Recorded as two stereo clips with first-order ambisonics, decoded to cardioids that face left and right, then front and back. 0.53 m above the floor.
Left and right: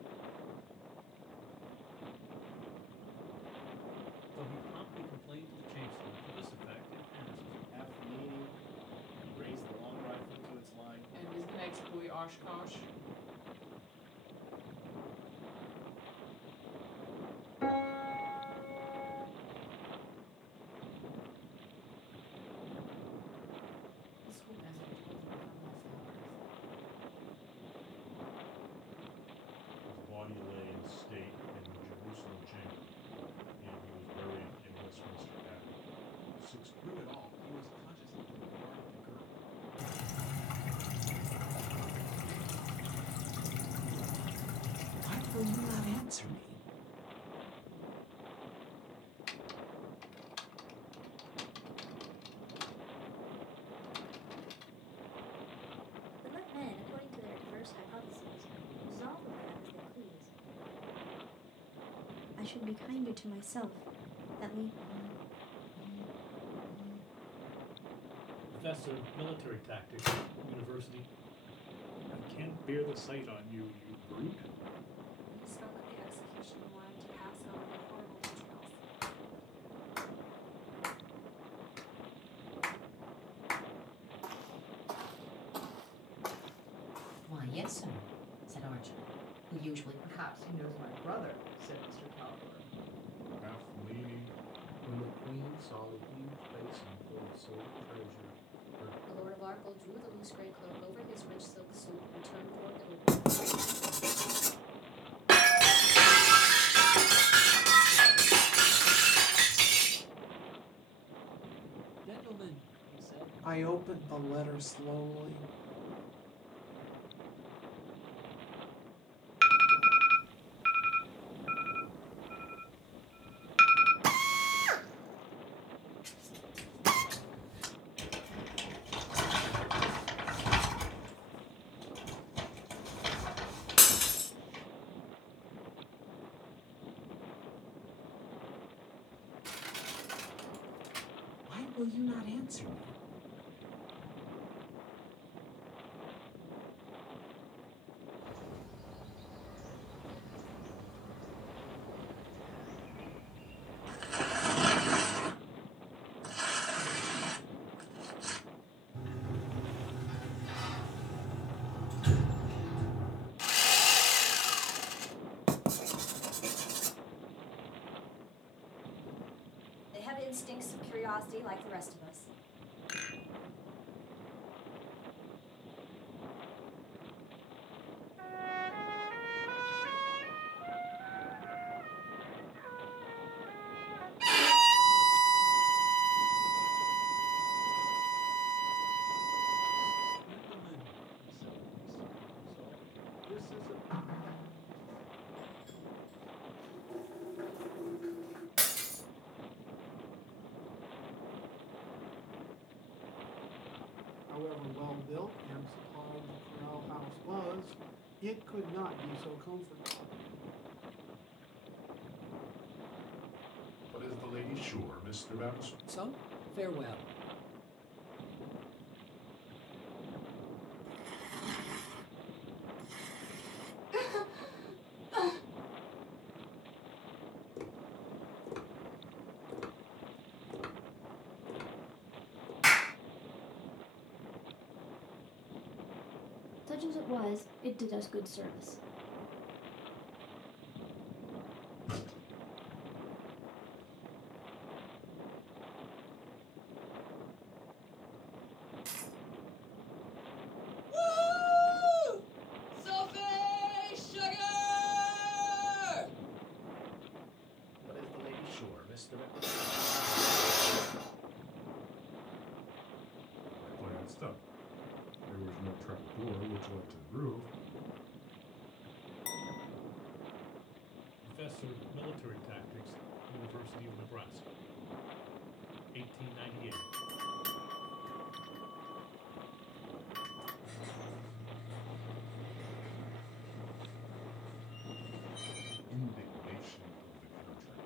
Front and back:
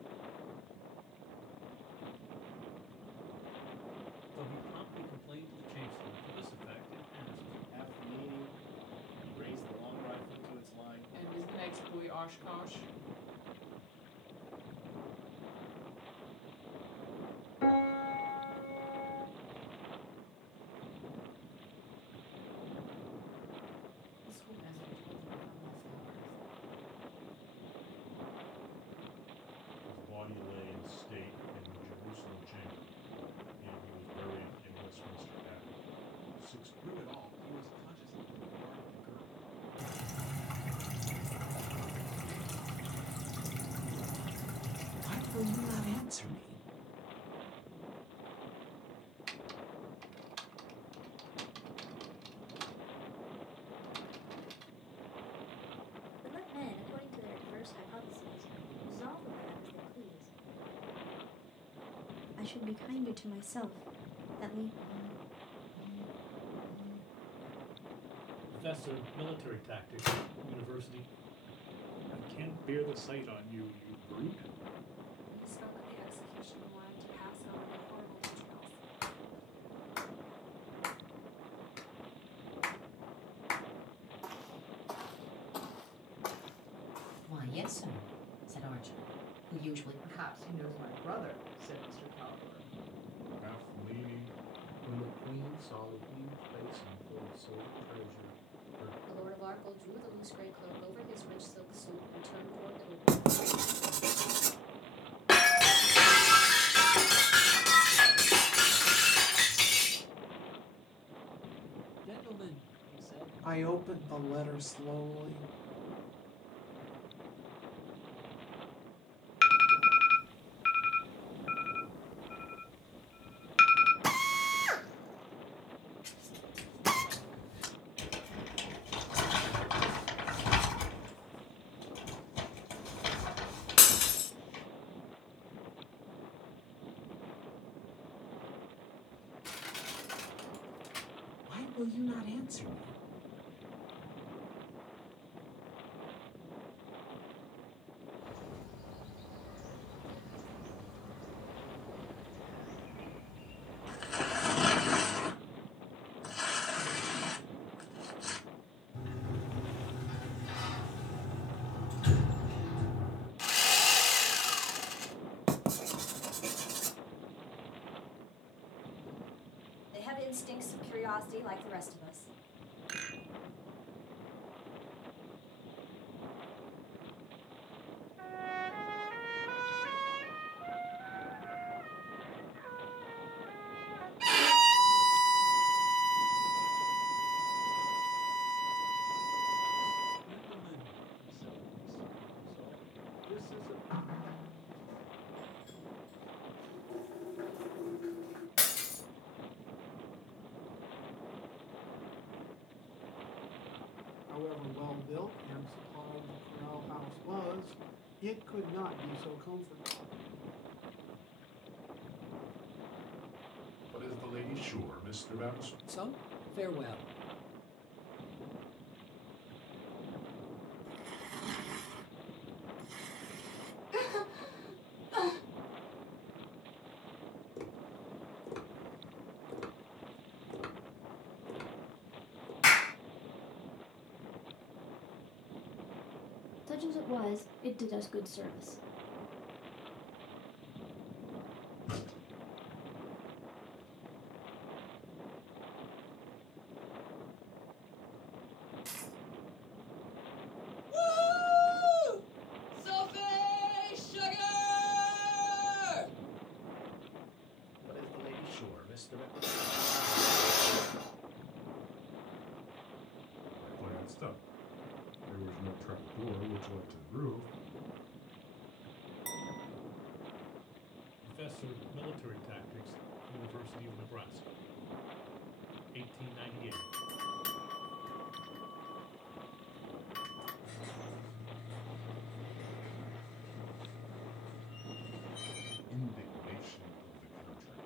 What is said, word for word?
So he promptly complained to the chancellor to this effect and asked, after the meeting, he raised the long rifle to its line. And is the next buoy Oshkosh? Body lay in state in the Jerusalem chamber, and he was buried in Westminster Abbey. Six through it all, he was conscious of the part of the girl. Why will you not answer me? But let men, according to their diverse hypotheses, resolve the matter as they please. I should be kinder to myself, that we... Professor, military tactics, university. I can't bear the sight on you, you brute. He spoke of the execution and wanted to pass over the horrible details. Why, yes, sir, said Archer, who usually... Perhaps he knows my brother, said Mister Cowper. Half leaning. When the queen saw the huge basin full of silver treasure, her... The Lord of Arkle drew the loose grey cloak over his rich silk suit and turned toward the open. Gentlemen, he said. I opened the letter slowly. Will you not answer me? They have instincts of curiosity like the rest of us. However well built and supplied the corral house was, it could not be so comfortable. But is the lady sure, Mister Babson? So, farewell. Such as it was, it did us good service. Woo! Sophie! Sugar! But is the lady sure, Mister I glanced up. There was no trap door which led to the roof. Professor, military tactics, University of Nebraska, eighteen ninety-eight.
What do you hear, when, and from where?
4.3 s a man speaking: 5° left, 2 m
7.7 s a man speaking: straight ahead, 3 m
11.1 s a woman speaking: 5° left, 3 m
17.6 s a piano: 15° left, 1.8 m
24.2 s a woman speaking: 15° right, 3.5 m
29.9 s a man speaking: 10° left, 2.5 m
36.8 s a man speaking: 125° right, 1.8 m
39.8 s dripping: 80° left, 0.7 m
45.0 s a woman speaking: 110° right, 0.7 m
49.3 s typing on a keyboard: 125° left, 0.6 m
56.2 s a woman speaking: 40° right, 1.3 m
62.4 s a woman speaking: 90° right, 0.7 m
64.8 s a phone buzzing: 20° right, 1.9 m
68.5 s a man speaking: 110° right, 1.2 m
70.0 s a gunshot: 35° left, 1.3 m
72.1 s a man speaking: 165° left, 0.9 m
75.3 s a woman speaking: straight ahead, 3 m
78.2 s a clap: 20° left, 2 m
84.2 s footsteps: 105° right, 1.1 m; by 87.8 s 25° left, 1.8 m
87.3 s a woman speaking: straight ahead, 3 m
90.0 s a woman speaking: 160° right, 1.5 m
93.4 s a man speaking: 10° right, 2 m
94.8 s a man speaking: 5° right, 1.8 m
99.1 s a woman speaking: 150° left, 1.3 m
103.1 s writing: straight behind, 0.7 m
105.3 s breaking glass: 70° right, 0.7 m
112.1 s a man speaking: 95° right, 0.7 m
113.4 s a woman speaking: 50° left, 0.9 m
119.4 s an alarm: 30° right, 0.7 m
124.0 s a drill: 90° right, 0.6 m
126.0 s footsteps: straight ahead, 3 m; by 127.7 s 30° right, 2 m
128.0 s crumpling: 15° right, 3.5 m
133.8 s breaking glass: 20° left, 0.7 m
139.4 s crushing: 50° right, 1.5 m
141.5 s a woman speaking: 5° left, 2 m
148.2 s a bird: 20° right, 3 m
153.9 s tearing paper: 35° right, 0.5 m
158.9 s a sliding door: 10° right, 3.5 m
163.4 s sawing: 55° left, 0.7 m
165.5 s writing: 120° right, 0.7 m
169.9 s a woman speaking: 20° left, 1.8 m
172.9 s a rattle: 135° left, 0.9 m
178.2 s a trumpet: 120° right, 0.8 m
184.2 s a violin: 135° right, 1.4 m
190.3 s a man speaking: 25° left, 2.5 m
193.9 s a running tap: 5° right, 1.0 m
198.6 s breaking glass: 20° right, 1.7 m
204.3 s a man speaking: 35° right, 1.1 m
209.8 s a camera shutter: 30° left, 0.7 m
213.9 s a man speaking: 135° left, 1.4 m
215.8 s a man speaking: 20° left, 0.7 m
220.8 s tearing paper: 135° right, 0.8 m
223.9 s a gasp: 10° left, 3 m
227.6 s tapping: 45° left, 1.2 m
232.6 s a clap: 5° right, 2.5 m
236.7 s a woman speaking: 10° left, 0.7 m
241.9 s a crack: 20° left, 2.5 m
248.8 s a dropped coin: 105° right, 1.0 m
250.9 s a shout: 20° left, 2.5 m
257.9 s a man speaking: 30° right, 1.8 m
259.4 s a whoosh: 15° left, 3 m
263.6 s a man speaking: 5° right, 2.5 m
269.3 s a clink: 105° left, 0.7 m
271.2 s a man speaking: 50° left, 1.0 m
276.7 s a doorbell: 20° right, 3 m
280.6 s a squeak: 15° left, 2.5 m
285.9 s a man speaking: 10° left, 2.5 m